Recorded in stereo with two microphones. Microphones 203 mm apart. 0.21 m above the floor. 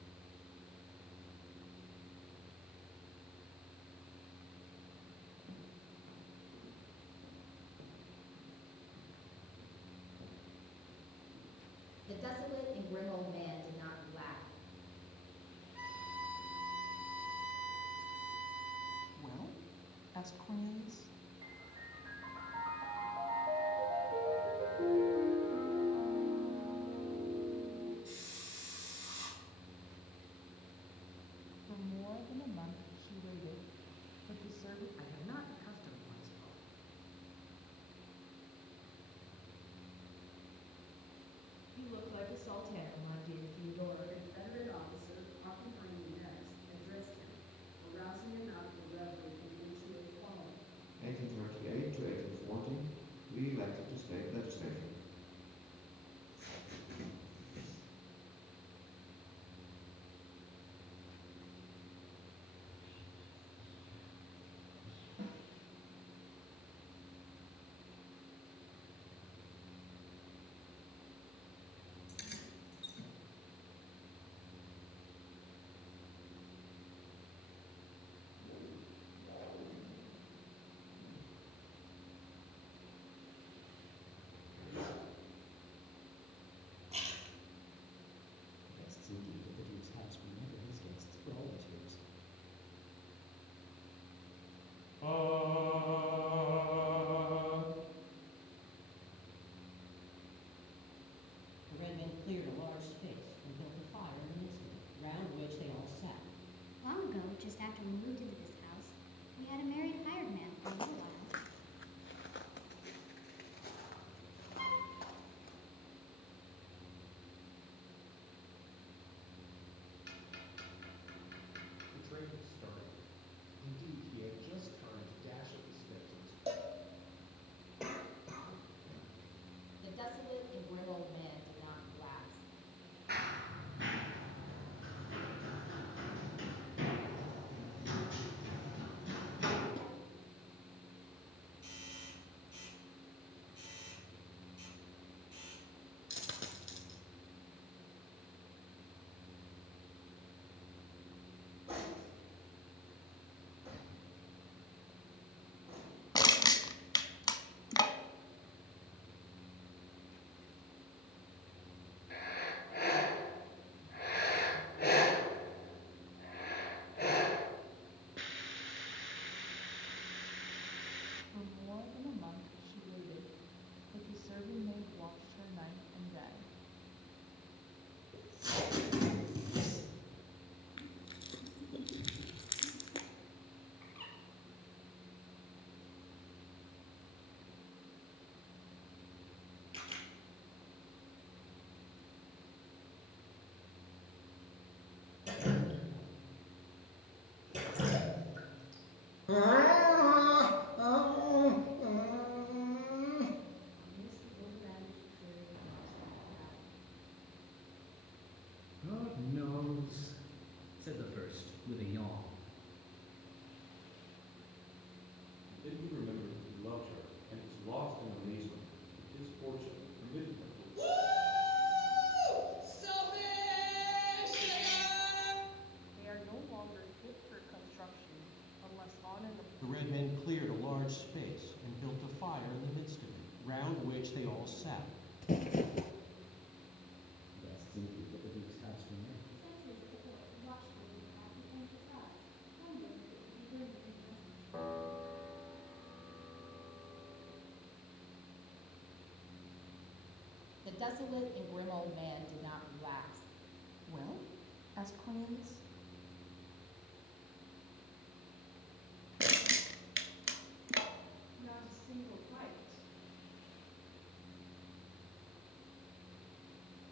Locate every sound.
5.5 s footsteps: 50° right (ahead or behind), 3.5 m; by 12.6 s 55° right (ahead or behind), 4 m
12.1 s a woman speaking: centre (ahead or behind), 3 m
15.8 s a violin: 5° right (ahead or behind), 1.8 m
19.2 s a woman speaking: 20° left (ahead or behind), 1.2 m
21.4 s a piano: 25° right (ahead or behind), 6 m
28.1 s a hiss: 75° right (ahead or behind), 6 m
31.7 s a woman speaking: 20° left (ahead or behind), 1.0 m
35.0 s a man speaking: 15° left (ahead or behind), 2 m
41.8 s a woman speaking: 35° left (ahead or behind), 1.8 m
44.1 s a woman speaking: 65° right (ahead or behind), 3.5 m
51.0 s a man speaking: 15° right (ahead or behind), 5.5 m
56.1 s tape being pulled: 55° right (ahead or behind), 3.5 m
62.6 s whispering: 80° right, 6.5 m
65.2 s a snare drum: 60° right (ahead or behind), 3 m
72.1 s keys jangling: 55° left (ahead or behind), 2.5 m
78.3 s a whoosh: 60° left (ahead or behind), 4 m
84.3 s a zipper: 70° right (ahead or behind), 4 m
86.9 s a splash: 30° right (ahead or behind), 2 m
88.7 s a man speaking: 35° left (ahead or behind), 1.8 m
95.0 s singing: 40° left (ahead or behind), 1.9 m
101.7 s a man speaking: 35° left (ahead or behind), 1.3 m
106.8 s a woman speaking: 45° left (ahead or behind), 1.4 m
110.7 s footsteps: 15° left (ahead or behind), 0.6 m; by 115.6 s 45° left (ahead or behind), 3.5 m
114.6 s a flute: 85° left, 1.5 m
120.1 s ticking: 60° right (ahead or behind), 2.5 m
121.9 s a man speaking: 20° right (ahead or behind), 3.5 m
126.5 s a cowbell: 30° right (ahead or behind), 2 m
127.8 s a cough: centre (ahead or behind), 4 m
129.8 s a woman speaking: 25° left (ahead or behind), 2 m
133.1 s running footsteps: 50° right (ahead or behind), 1.8 m; by 139.7 s 65° right (ahead or behind), 6 m
139.8 s a snare drum: 25° left (ahead or behind), 2.5 m
141.6 s a doorbell: 20° right (ahead or behind), 5 m
146.1 s a dropped coin: 75° left (ahead or behind), 1.3 m
151.7 s cutlery clinking: 30° right (ahead or behind), 6 m
156.2 s crushing: 20° left (ahead or behind), 0.7 m
162.1 s breathing: 50° left (ahead or behind), 1.6 m
168.2 s a hiss: 75° right (ahead or behind), 0.9 m
171.3 s a woman speaking: 20° right (ahead or behind), 1.2 m
178.1 s tape being pulled: 20° right (ahead or behind), 3 m
180.8 s crushing: 25° left (ahead or behind), 0.8 m
183.8 s a bird: 10° left (ahead or behind), 3.5 m
189.7 s a camera shutter: 25° right (ahead or behind), 2.5 m
195.3 s dripping: 35° right (ahead or behind), 3.5 m
199.3 s crying: 85° left, 1.6 m
203.8 s a woman speaking: 60° right (ahead or behind), 3 m
205.5 s an explosion: 45° right (ahead or behind), 1.6 m
208.8 s a man speaking: 5° right (ahead or behind), 3 m
215.5 s a man speaking: 30° right (ahead or behind), 4 m
220.8 s a shout: 55° right (ahead or behind), 3 m
224.3 s keys jangling: 80° right, 6 m
226.0 s a woman speaking: 10° left (ahead or behind), 1.1 m
229.6 s a man speaking: 20° left (ahead or behind), 1.4 m
235.2 s crumpling: 40° left (ahead or behind), 0.7 m
237.3 s a man speaking: 10° right (ahead or behind), 2.5 m
239.3 s a woman speaking: 70° right (ahead or behind), 5 m
244.5 s a piano: 10° right (ahead or behind), 3 m
250.7 s a woman speaking: 25° right (ahead or behind), 1.1 m
253.9 s a woman speaking: 20° right (ahead or behind), 1.0 m
259.2 s crushing: 85° right, 0.8 m
261.4 s a woman speaking: 60° right (ahead or behind), 5.5 m